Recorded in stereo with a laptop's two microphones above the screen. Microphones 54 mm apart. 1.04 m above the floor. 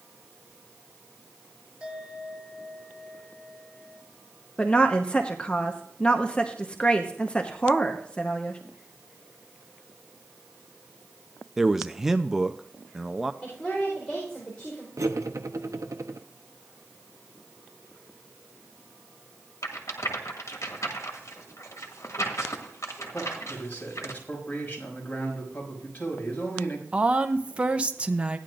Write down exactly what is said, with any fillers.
But not in such a cause, not with such disgrace and such horror, said Alyosha. There was a hymn book and a lot. A flurry at the gates of the chief of... It is said expropriation on the ground of public utility is only an... On first tonight.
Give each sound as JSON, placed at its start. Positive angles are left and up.
{"t": 1.8, "sound": "a bell", "side_deg": -15, "distance_m": 5.5}
{"t": 4.6, "sound": "a woman speaking", "side_deg": 20, "distance_m": 1.1}
{"t": 11.6, "sound": "a man speaking", "side_deg": -5, "distance_m": 0.6}
{"t": 13.4, "sound": "a woman speaking", "side_deg": 20, "distance_m": 4.5}
{"t": 15.0, "sound": "cutlery clinking", "side_deg": -80, "distance_m": 0.8}
{"t": 19.6, "sound": "a rattle", "side_deg": 75, "distance_m": 2.0}
{"t": 23.1, "sound": "a man speaking", "side_deg": 30, "distance_m": 5.5}
{"t": 26.9, "sound": "a woman speaking", "side_deg": -25, "distance_m": 0.8}